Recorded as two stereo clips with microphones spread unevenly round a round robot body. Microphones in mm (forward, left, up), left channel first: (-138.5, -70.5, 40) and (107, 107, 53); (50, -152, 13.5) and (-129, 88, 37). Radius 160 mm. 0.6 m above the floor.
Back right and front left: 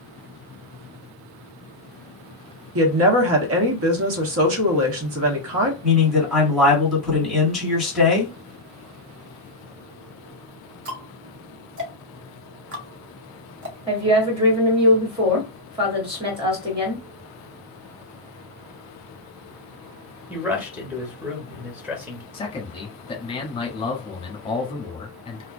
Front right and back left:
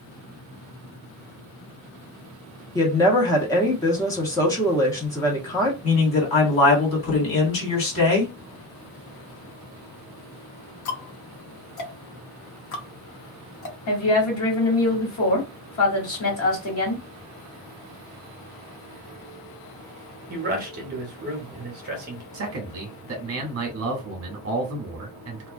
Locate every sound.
2.8 s a woman speaking: 15° left, 0.8 m
5.8 s a man speaking: 55° right, 1.6 m
10.8 s ticking: 15° right, 0.7 m
13.9 s a woman speaking: 35° right, 1.5 m
20.3 s a man speaking: 120° left, 0.9 m
22.3 s a man speaking: 150° left, 1.1 m